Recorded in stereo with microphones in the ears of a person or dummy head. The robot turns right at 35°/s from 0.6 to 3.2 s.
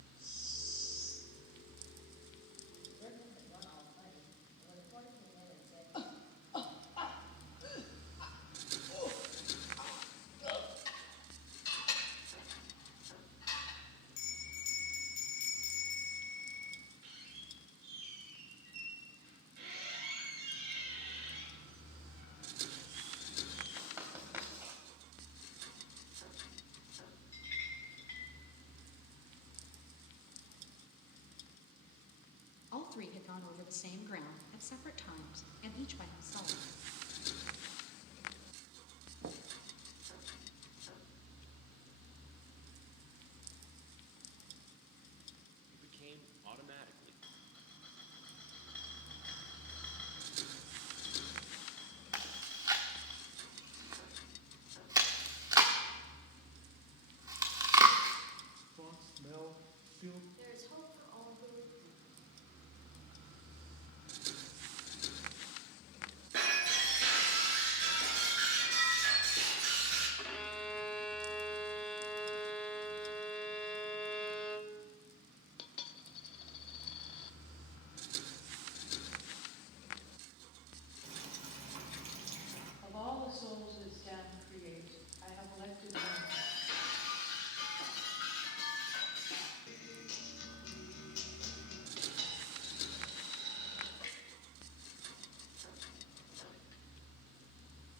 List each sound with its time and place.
0.2 s a rattle: 30° left (ahead or behind), 9.5 m; by 1.1 s 15° left (ahead or behind), 9.5 m
3.0 s a woman speaking: 30° left (ahead or behind), 5 m; by 5.8 s 25° left (ahead or behind), 5 m
5.9 s a shout: 30° left (ahead or behind), 1.8 m
10.8 s dishes clattering: 30° left (ahead or behind), 5 m
14.2 s a bell: 80° left, 3 m
17.0 s a squeak: 65° right (ahead or behind), 8.5 m
23.8 s writing: 10° right (ahead or behind), 3 m
27.3 s a clink: 15° left (ahead or behind), 3 m
32.7 s a woman speaking: 50° left (ahead or behind), 1.8 m
39.2 s knocking: 70° right (ahead or behind), 0.9 m
45.7 s a man speaking: 40° right (ahead or behind), 0.9 m
47.2 s a rattle: 10° left (ahead or behind), 4 m
52.1 s chewing: 20° right (ahead or behind), 1.5 m
58.6 s a man speaking: 30° right (ahead or behind), 1.4 m
60.4 s a woman speaking: 85° right, 3.5 m
66.3 s breaking glass: 85° right, 7 m
70.2 s a violin: 5° left (ahead or behind), 1.1 m
75.6 s a dropped coin: 35° left (ahead or behind), 0.9 m
81.0 s dripping: 40° right (ahead or behind), 2.5 m
82.8 s a woman speaking: 10° left (ahead or behind), 6 m
85.9 s breaking glass: 65° left (ahead or behind), 5.5 m
89.7 s a guitar: 75° left (ahead or behind), 2.5 m
92.0 s a dropped coin: 80° right, 5 m
94.0 s a clunk: 20° left (ahead or behind), 2.5 m